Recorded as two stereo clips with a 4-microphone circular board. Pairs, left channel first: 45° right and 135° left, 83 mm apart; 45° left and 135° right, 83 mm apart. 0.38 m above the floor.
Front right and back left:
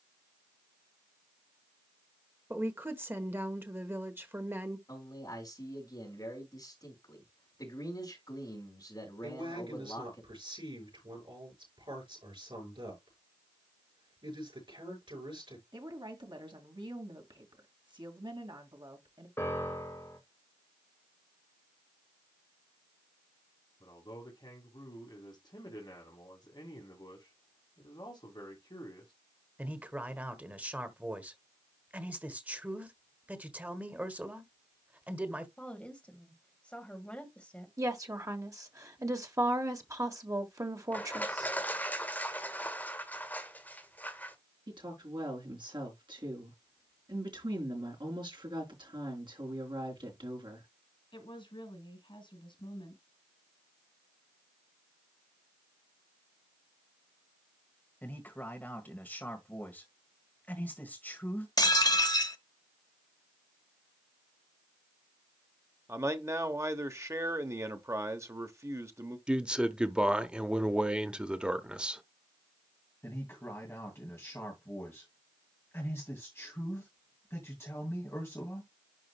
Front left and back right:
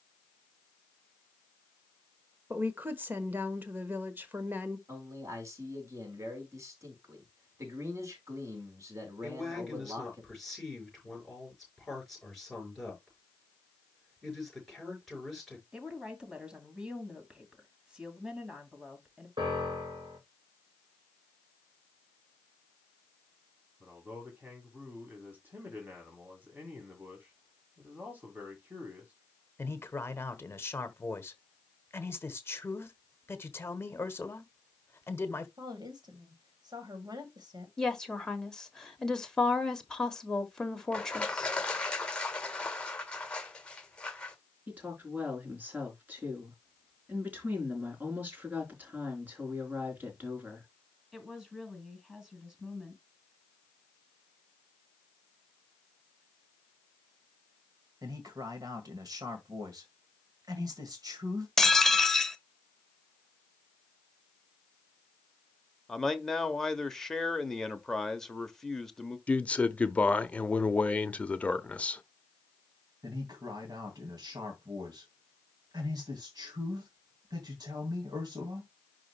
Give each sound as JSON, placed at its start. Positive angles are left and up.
{"t": 2.5, "sound": "a woman speaking", "azimuth_deg": 175, "distance_m": 1.2}
{"t": 4.9, "sound": "a man speaking", "azimuth_deg": -85, "distance_m": 4.0}
{"t": 9.2, "sound": "a man speaking", "azimuth_deg": 135, "distance_m": 6.0}
{"t": 15.7, "sound": "a woman speaking", "azimuth_deg": 145, "distance_m": 2.5}
{"t": 19.4, "sound": "a piano", "azimuth_deg": -105, "distance_m": 3.0}
{"t": 23.8, "sound": "a man speaking", "azimuth_deg": -70, "distance_m": 2.5}
{"t": 29.6, "sound": "a man speaking", "azimuth_deg": 80, "distance_m": 1.2}
{"t": 35.6, "sound": "a woman speaking", "azimuth_deg": -120, "distance_m": 2.5}
{"t": 37.8, "sound": "a woman speaking", "azimuth_deg": 125, "distance_m": 1.3}
{"t": 40.9, "sound": "crushing", "azimuth_deg": -15, "distance_m": 1.4}
{"t": 44.7, "sound": "a woman speaking", "azimuth_deg": 155, "distance_m": 4.0}
{"t": 51.1, "sound": "a woman speaking", "azimuth_deg": -50, "distance_m": 3.5}
{"t": 58.0, "sound": "a man speaking", "azimuth_deg": -110, "distance_m": 1.7}
{"t": 61.6, "sound": "dishes clattering", "azimuth_deg": -40, "distance_m": 0.8}
{"t": 65.9, "sound": "a man speaking", "azimuth_deg": 125, "distance_m": 1.0}
{"t": 69.3, "sound": "a man speaking", "azimuth_deg": 85, "distance_m": 0.8}
{"t": 73.0, "sound": "a man speaking", "azimuth_deg": -100, "distance_m": 2.5}